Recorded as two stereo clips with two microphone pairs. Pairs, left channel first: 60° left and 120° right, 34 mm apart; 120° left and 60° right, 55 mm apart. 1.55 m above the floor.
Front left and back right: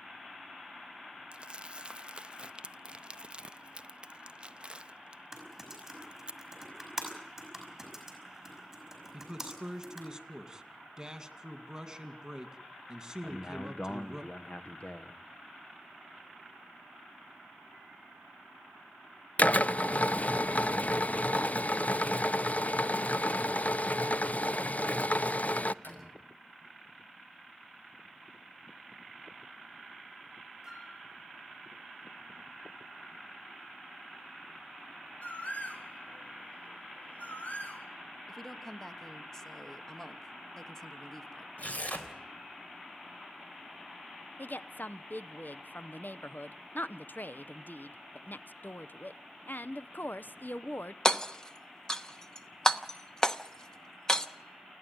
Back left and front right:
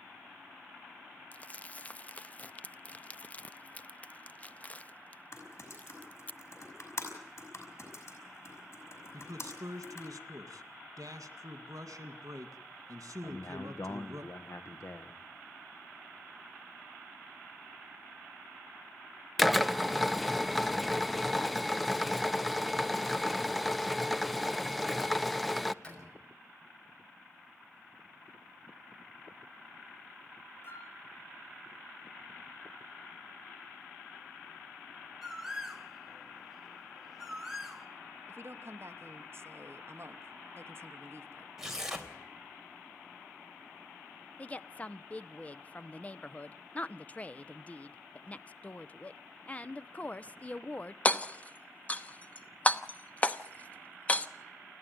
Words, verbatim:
He put spurs to his horse, dashed through brush and brake, and soon and came up dawned to the road. Unhappy day. If we don't come back in, say, a month, they can send a relief party. They get some bigwig from the neighborhood, not in the trade, indeed, but next door to it. And, of course, the award...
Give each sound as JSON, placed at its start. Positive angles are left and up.
{"t": 1.3, "sound": "crumpling", "azimuth_deg": -175, "distance_m": 0.5}
{"t": 5.3, "sound": "typing on a keyboard", "azimuth_deg": 155, "distance_m": 6.0}
{"t": 9.1, "sound": "a man speaking", "azimuth_deg": -50, "distance_m": 2.0}
{"t": 13.2, "sound": "a man speaking", "azimuth_deg": 100, "distance_m": 1.4}
{"t": 19.4, "sound": "a drill", "azimuth_deg": 30, "distance_m": 0.5}
{"t": 25.8, "sound": "a door slam", "azimuth_deg": 45, "distance_m": 7.0}
{"t": 30.6, "sound": "a flute", "azimuth_deg": 165, "distance_m": 4.5}
{"t": 35.2, "sound": "a bird", "azimuth_deg": 20, "distance_m": 1.9}
{"t": 38.3, "sound": "a woman speaking", "azimuth_deg": -20, "distance_m": 1.1}
{"t": 41.6, "sound": "tearing paper", "azimuth_deg": 20, "distance_m": 3.0}
{"t": 44.4, "sound": "a woman speaking", "azimuth_deg": 55, "distance_m": 0.6}
{"t": 51.0, "sound": "hammering", "azimuth_deg": 95, "distance_m": 0.9}